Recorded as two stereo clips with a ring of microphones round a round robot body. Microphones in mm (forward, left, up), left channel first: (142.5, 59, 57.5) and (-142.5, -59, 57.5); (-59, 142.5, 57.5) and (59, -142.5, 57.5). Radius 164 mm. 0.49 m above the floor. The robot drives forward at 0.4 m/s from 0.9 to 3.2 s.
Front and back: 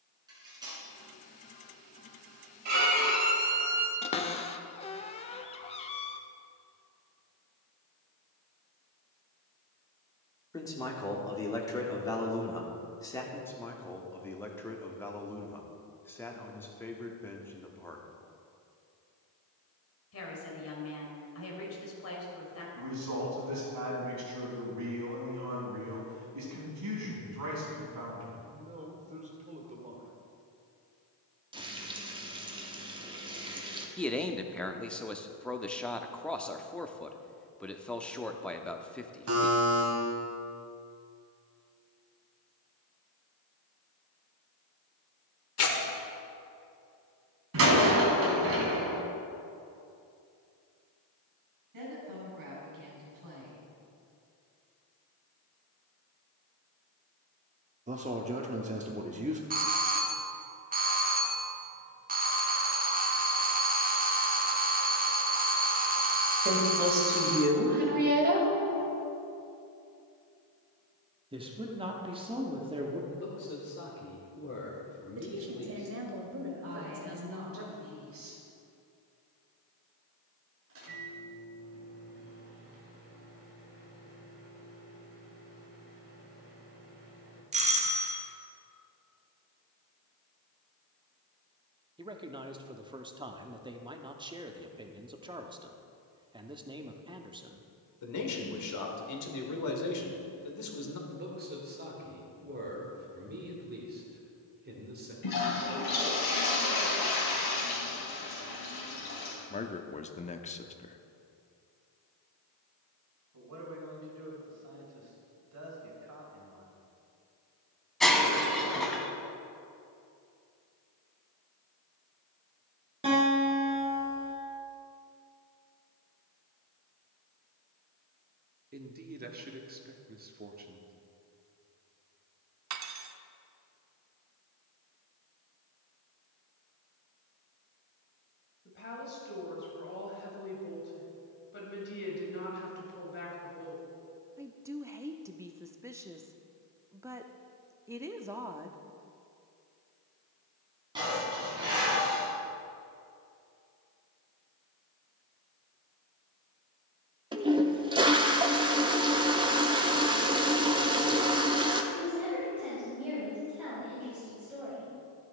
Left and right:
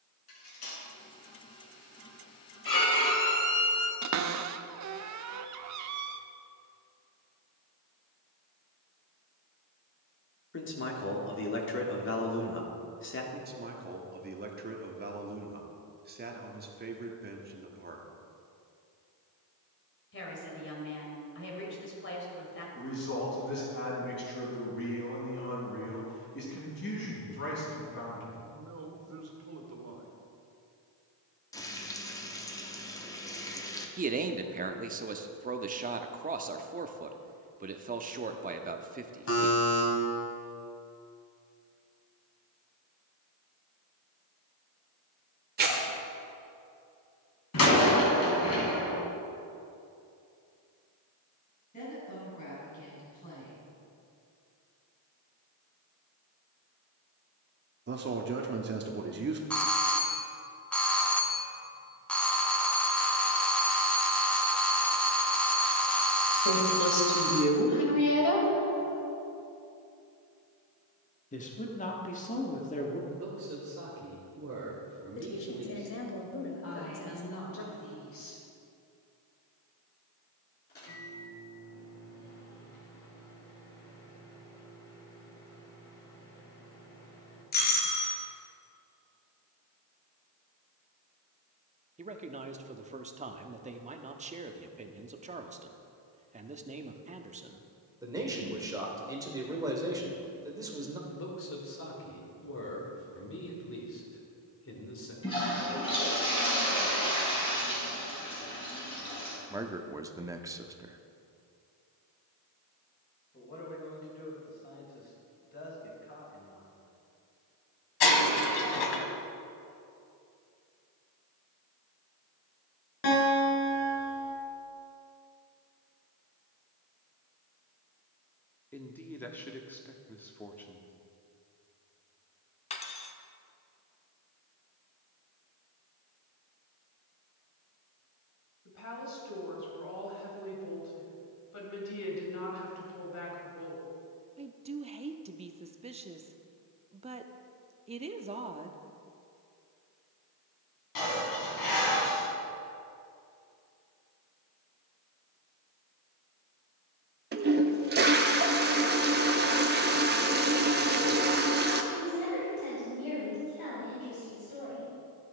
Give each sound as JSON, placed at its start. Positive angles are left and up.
{"t": 0.3, "sound": "cutlery clinking", "azimuth_deg": 125, "distance_m": 4.0}
{"t": 2.6, "sound": "a violin", "azimuth_deg": 165, "distance_m": 4.0}
{"t": 4.0, "sound": "a cupboard door", "azimuth_deg": -45, "distance_m": 0.7}
{"t": 10.5, "sound": "a man speaking", "azimuth_deg": 95, "distance_m": 1.7}
{"t": 13.3, "sound": "a man speaking", "azimuth_deg": -55, "distance_m": 1.3}
{"t": 20.1, "sound": "a woman speaking", "azimuth_deg": 60, "distance_m": 3.0}
{"t": 22.8, "sound": "a man speaking", "azimuth_deg": 170, "distance_m": 4.0}
{"t": 28.5, "sound": "a man speaking", "azimuth_deg": -95, "distance_m": 2.0}
{"t": 31.5, "sound": "frying", "azimuth_deg": 165, "distance_m": 1.2}
{"t": 34.0, "sound": "a man speaking", "azimuth_deg": -60, "distance_m": 0.7}
{"t": 39.3, "sound": "a buzzer", "azimuth_deg": 160, "distance_m": 3.0}
{"t": 45.6, "sound": "tearing paper", "azimuth_deg": -10, "distance_m": 1.5}
{"t": 47.5, "sound": "a door slam", "azimuth_deg": 155, "distance_m": 3.0}
{"t": 51.7, "sound": "a woman speaking", "azimuth_deg": 180, "distance_m": 4.5}
{"t": 57.9, "sound": "a man speaking", "azimuth_deg": -100, "distance_m": 0.9}
{"t": 59.5, "sound": "a doorbell", "azimuth_deg": -165, "distance_m": 1.2}
{"t": 66.5, "sound": "a woman speaking", "azimuth_deg": 145, "distance_m": 2.5}
{"t": 71.3, "sound": "a man speaking", "azimuth_deg": 150, "distance_m": 1.2}
{"t": 73.1, "sound": "a man speaking", "azimuth_deg": -30, "distance_m": 1.8}
{"t": 75.2, "sound": "a woman speaking", "azimuth_deg": 160, "distance_m": 2.0}
{"t": 76.6, "sound": "a woman speaking", "azimuth_deg": 160, "distance_m": 4.0}
{"t": 80.7, "sound": "a microwave", "azimuth_deg": 170, "distance_m": 4.5}
{"t": 87.5, "sound": "a doorbell", "azimuth_deg": 150, "distance_m": 1.5}
{"t": 92.0, "sound": "a man speaking", "azimuth_deg": -100, "distance_m": 0.8}
{"t": 98.0, "sound": "a man speaking", "azimuth_deg": 10, "distance_m": 1.9}
{"t": 101.1, "sound": "a man speaking", "azimuth_deg": 150, "distance_m": 2.5}
{"t": 105.2, "sound": "a toilet flushing", "azimuth_deg": 40, "distance_m": 4.0}
{"t": 109.5, "sound": "a man speaking", "azimuth_deg": 0, "distance_m": 0.7}
{"t": 113.3, "sound": "a man speaking", "azimuth_deg": 170, "distance_m": 3.5}
{"t": 118.0, "sound": "breaking glass", "azimuth_deg": 110, "distance_m": 1.4}
{"t": 123.0, "sound": "a guitar", "azimuth_deg": 130, "distance_m": 3.5}
{"t": 128.7, "sound": "a man speaking", "azimuth_deg": -170, "distance_m": 1.0}
{"t": 132.7, "sound": "cutlery clinking", "azimuth_deg": 180, "distance_m": 0.7}
{"t": 138.7, "sound": "a woman speaking", "azimuth_deg": 80, "distance_m": 2.5}
{"t": 144.4, "sound": "a woman speaking", "azimuth_deg": -95, "distance_m": 0.7}
{"t": 150.9, "sound": "dishes clattering", "azimuth_deg": 125, "distance_m": 4.0}
{"t": 157.3, "sound": "a toilet flushing", "azimuth_deg": -95, "distance_m": 0.8}
{"t": 161.9, "sound": "a woman speaking", "azimuth_deg": 120, "distance_m": 4.0}